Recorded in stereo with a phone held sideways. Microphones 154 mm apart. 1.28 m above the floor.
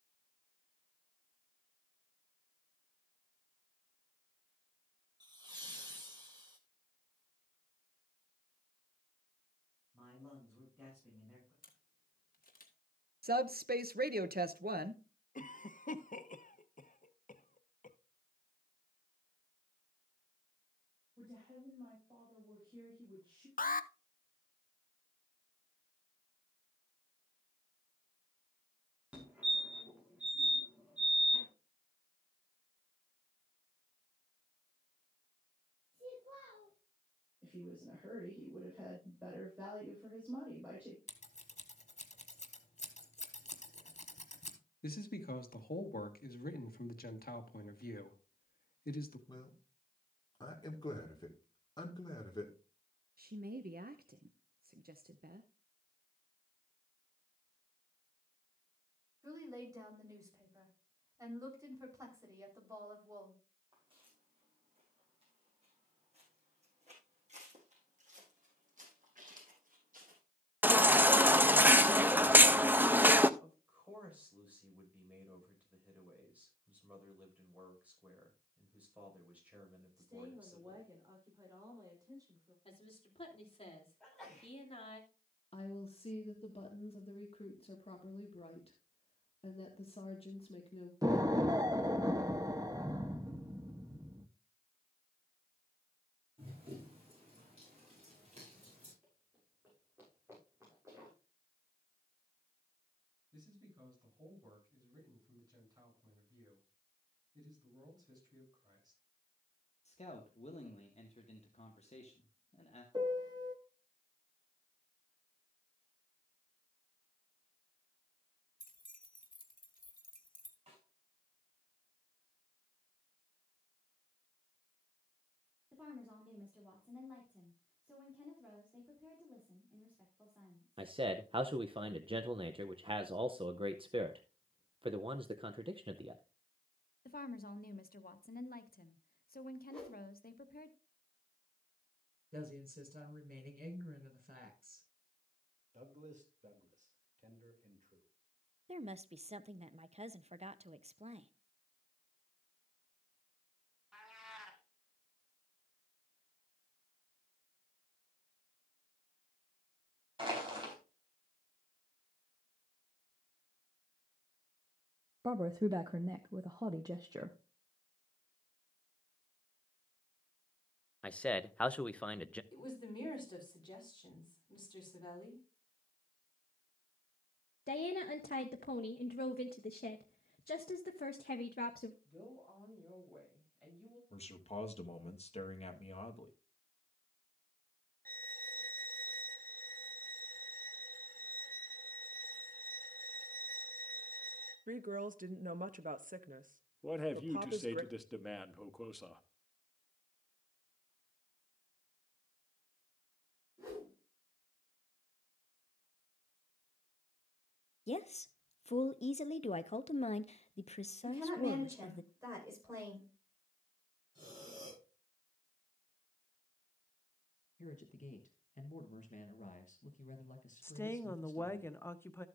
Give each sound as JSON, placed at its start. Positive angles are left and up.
{"t": 5.2, "sound": "laughter", "side_deg": -25, "distance_m": 0.7}
{"t": 9.9, "sound": "a man speaking", "side_deg": -10, "distance_m": 8.0}
{"t": 11.6, "sound": "a camera shutter", "side_deg": 75, "distance_m": 1.6}
{"t": 13.2, "sound": "a woman speaking", "side_deg": -80, "distance_m": 0.8}
{"t": 15.3, "sound": "a cough", "side_deg": 60, "distance_m": 0.8}
{"t": 21.2, "sound": "a woman speaking", "side_deg": -30, "distance_m": 6.5}
{"t": 23.6, "sound": "an alarm", "side_deg": 65, "distance_m": 0.5}
{"t": 29.1, "sound": "a fire alarm", "side_deg": -10, "distance_m": 4.5}
{"t": 35.9, "sound": "a child speaking", "side_deg": -45, "distance_m": 6.0}
{"t": 37.4, "sound": "a woman speaking", "side_deg": -10, "distance_m": 5.0}
{"t": 41.1, "sound": "scissors", "side_deg": 50, "distance_m": 1.6}
{"t": 44.8, "sound": "a man speaking", "side_deg": 80, "distance_m": 1.5}
{"t": 49.3, "sound": "a man speaking", "side_deg": 25, "distance_m": 1.8}
{"t": 53.2, "sound": "a woman speaking", "side_deg": -75, "distance_m": 0.6}
{"t": 59.2, "sound": "a woman speaking", "side_deg": -20, "distance_m": 4.0}
{"t": 63.7, "sound": "footsteps", "side_deg": -35, "distance_m": 5.5}
{"t": 70.6, "sound": "a baby crying", "side_deg": -10, "distance_m": 0.5}
{"t": 73.4, "sound": "a man speaking", "side_deg": -10, "distance_m": 5.0}
{"t": 80.0, "sound": "a woman speaking", "side_deg": -25, "distance_m": 4.0}
{"t": 82.7, "sound": "a woman speaking", "side_deg": 40, "distance_m": 3.0}
{"t": 84.0, "sound": "a sneeze", "side_deg": 0, "distance_m": 8.5}
{"t": 85.5, "sound": "a woman speaking", "side_deg": 40, "distance_m": 1.8}
{"t": 91.0, "sound": "an explosion", "side_deg": -25, "distance_m": 1.0}
{"t": 96.4, "sound": "running footsteps", "side_deg": -35, "distance_m": 5.0}
{"t": 99.0, "sound": "running footsteps", "side_deg": -10, "distance_m": 6.5}
{"t": 103.3, "sound": "a man speaking", "side_deg": -25, "distance_m": 8.0}
{"t": 109.8, "sound": "a man speaking", "side_deg": 45, "distance_m": 1.7}
{"t": 112.9, "sound": "a piano", "side_deg": -25, "distance_m": 1.0}
{"t": 118.6, "sound": "keys jangling", "side_deg": 65, "distance_m": 1.4}
{"t": 120.7, "sound": "a snare drum", "side_deg": -40, "distance_m": 8.0}
{"t": 125.7, "sound": "a woman speaking", "side_deg": -10, "distance_m": 3.0}
{"t": 130.8, "sound": "a man speaking", "side_deg": -35, "distance_m": 0.6}
{"t": 137.1, "sound": "a woman speaking", "side_deg": 75, "distance_m": 1.1}
{"t": 139.7, "sound": "a whoosh", "side_deg": 5, "distance_m": 4.0}
{"t": 142.3, "sound": "a woman speaking", "side_deg": -70, "distance_m": 4.5}
{"t": 145.7, "sound": "a man speaking", "side_deg": -55, "distance_m": 2.5}
{"t": 148.7, "sound": "a woman speaking", "side_deg": -45, "distance_m": 0.6}
{"t": 153.9, "sound": "a cat meowing", "side_deg": -5, "distance_m": 2.0}
{"t": 160.2, "sound": "crushing", "side_deg": -35, "distance_m": 4.0}
{"t": 165.2, "sound": "a woman speaking", "side_deg": -25, "distance_m": 0.6}
{"t": 171.0, "sound": "a man speaking", "side_deg": 10, "distance_m": 0.6}
{"t": 172.5, "sound": "a woman speaking", "side_deg": 30, "distance_m": 4.5}
{"t": 177.7, "sound": "a woman speaking", "side_deg": 75, "distance_m": 0.9}
{"t": 182.1, "sound": "a man speaking", "side_deg": -5, "distance_m": 7.0}
{"t": 184.1, "sound": "a man speaking", "side_deg": 40, "distance_m": 1.4}
{"t": 188.1, "sound": "a violin", "side_deg": -70, "distance_m": 0.8}
{"t": 194.7, "sound": "a woman speaking", "side_deg": -60, "distance_m": 0.8}
{"t": 196.8, "sound": "a man speaking", "side_deg": 0, "distance_m": 0.9}
{"t": 203.6, "sound": "a whoosh", "side_deg": -20, "distance_m": 7.5}
{"t": 207.9, "sound": "a woman speaking", "side_deg": 45, "distance_m": 0.7}
{"t": 211.0, "sound": "a woman speaking", "side_deg": -20, "distance_m": 5.0}
{"t": 214.2, "sound": "breathing", "side_deg": -30, "distance_m": 8.5}
{"t": 217.6, "sound": "a man speaking", "side_deg": 55, "distance_m": 1.0}
{"t": 220.6, "sound": "a woman speaking", "side_deg": 15, "distance_m": 0.8}